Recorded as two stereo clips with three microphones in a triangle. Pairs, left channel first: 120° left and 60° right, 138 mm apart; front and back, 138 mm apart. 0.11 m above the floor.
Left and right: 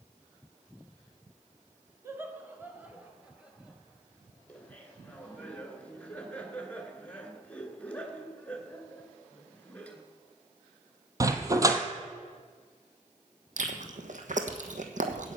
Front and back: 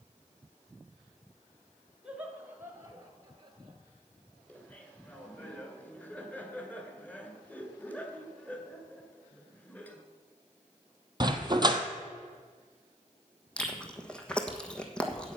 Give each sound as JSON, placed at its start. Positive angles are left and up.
{"t": 2.0, "sound": "laughter", "azimuth_deg": -105, "distance_m": 1.9}
{"t": 4.5, "sound": "laughter", "azimuth_deg": 60, "distance_m": 1.8}
{"t": 11.2, "sound": "a dog barking", "azimuth_deg": -125, "distance_m": 1.1}
{"t": 13.6, "sound": "chewing", "azimuth_deg": -80, "distance_m": 1.3}